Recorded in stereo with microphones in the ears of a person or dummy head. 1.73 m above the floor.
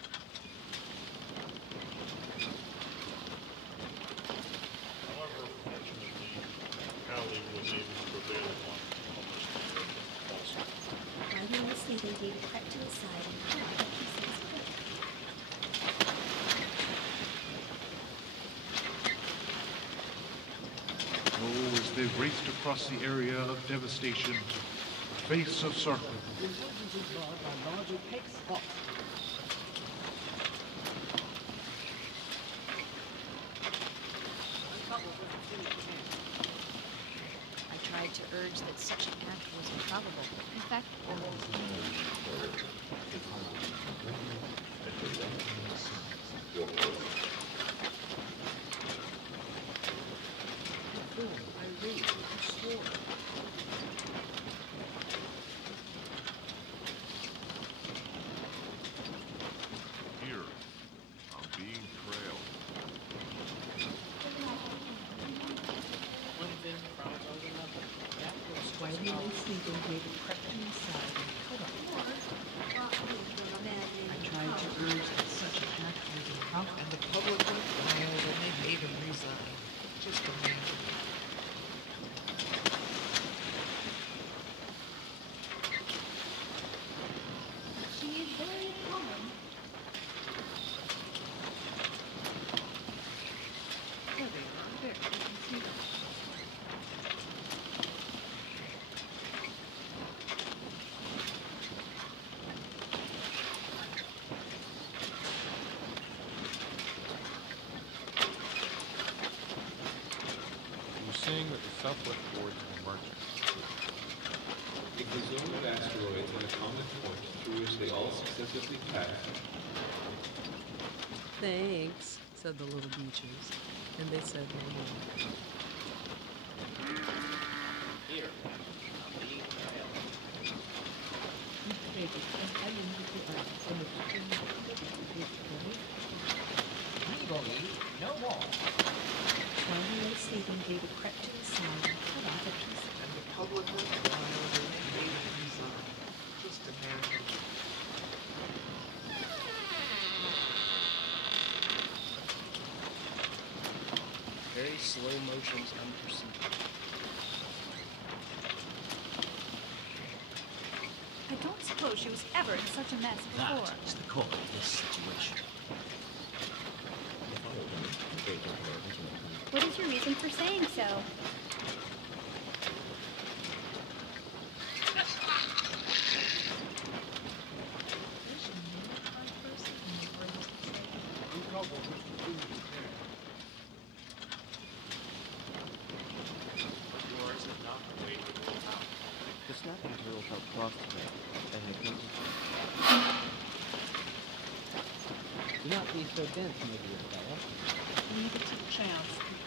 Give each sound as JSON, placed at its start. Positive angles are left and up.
{"t": 5.1, "sound": "a man speaking", "side_deg": -10, "distance_m": 7.5}
{"t": 11.3, "sound": "a woman speaking", "side_deg": -65, "distance_m": 2.0}
{"t": 21.4, "sound": "a man speaking", "side_deg": 0, "distance_m": 2.0}
{"t": 26.4, "sound": "a man speaking", "side_deg": -25, "distance_m": 2.5}
{"t": 34.7, "sound": "a man speaking", "side_deg": -35, "distance_m": 4.0}
{"t": 37.7, "sound": "a woman speaking", "side_deg": -90, "distance_m": 0.7}
{"t": 41.0, "sound": "a man speaking", "side_deg": -20, "distance_m": 7.5}
{"t": 50.9, "sound": "a man speaking", "side_deg": -45, "distance_m": 3.5}
{"t": 60.2, "sound": "a man speaking", "side_deg": 0, "distance_m": 0.7}
{"t": 64.2, "sound": "a woman speaking", "side_deg": -75, "distance_m": 9.5}
{"t": 66.4, "sound": "a man speaking", "side_deg": -10, "distance_m": 3.0}
{"t": 68.8, "sound": "a woman speaking", "side_deg": 10, "distance_m": 1.8}
{"t": 71.8, "sound": "a woman speaking", "side_deg": -75, "distance_m": 6.0}
{"t": 74.1, "sound": "a woman speaking", "side_deg": -45, "distance_m": 5.0}
{"t": 76.8, "sound": "a woman speaking", "side_deg": 50, "distance_m": 1.1}
{"t": 87.8, "sound": "a woman speaking", "side_deg": -20, "distance_m": 4.0}
{"t": 94.2, "sound": "a woman speaking", "side_deg": 50, "distance_m": 1.1}
{"t": 105.2, "sound": "a gunshot", "side_deg": -70, "distance_m": 3.5}
{"t": 111.0, "sound": "a man speaking", "side_deg": -30, "distance_m": 0.6}
{"t": 115.0, "sound": "a man speaking", "side_deg": -50, "distance_m": 5.0}
{"t": 119.8, "sound": "an explosion", "side_deg": -75, "distance_m": 4.5}
{"t": 121.4, "sound": "a woman speaking", "side_deg": -60, "distance_m": 0.5}
{"t": 126.6, "sound": "singing", "side_deg": -80, "distance_m": 2.5}
{"t": 128.1, "sound": "a man speaking", "side_deg": -25, "distance_m": 3.5}
{"t": 131.6, "sound": "a woman speaking", "side_deg": -45, "distance_m": 1.7}
{"t": 136.9, "sound": "a man speaking", "side_deg": 25, "distance_m": 1.8}
{"t": 139.7, "sound": "a woman speaking", "side_deg": -35, "distance_m": 1.7}
{"t": 143.0, "sound": "a woman speaking", "side_deg": -75, "distance_m": 6.5}
{"t": 149.1, "sound": "a squeak", "side_deg": -20, "distance_m": 1.0}
{"t": 154.5, "sound": "a man speaking", "side_deg": 55, "distance_m": 0.6}
{"t": 161.3, "sound": "a woman speaking", "side_deg": -45, "distance_m": 0.8}
{"t": 163.3, "sound": "a man speaking", "side_deg": -85, "distance_m": 1.5}
{"t": 167.3, "sound": "a man speaking", "side_deg": 40, "distance_m": 1.2}
{"t": 169.5, "sound": "a woman speaking", "side_deg": -40, "distance_m": 1.0}
{"t": 174.6, "sound": "a cough", "side_deg": 60, "distance_m": 0.7}
{"t": 178.2, "sound": "a woman speaking", "side_deg": 70, "distance_m": 1.1}
{"t": 181.3, "sound": "a man speaking", "side_deg": -10, "distance_m": 2.0}
{"t": 186.9, "sound": "a man speaking", "side_deg": -70, "distance_m": 2.5}
{"t": 189.5, "sound": "a man speaking", "side_deg": 25, "distance_m": 0.6}
{"t": 192.2, "sound": "sawing", "side_deg": -75, "distance_m": 6.0}
{"t": 195.6, "sound": "a man speaking", "side_deg": -35, "distance_m": 0.6}
{"t": 198.1, "sound": "a woman speaking", "side_deg": 85, "distance_m": 0.8}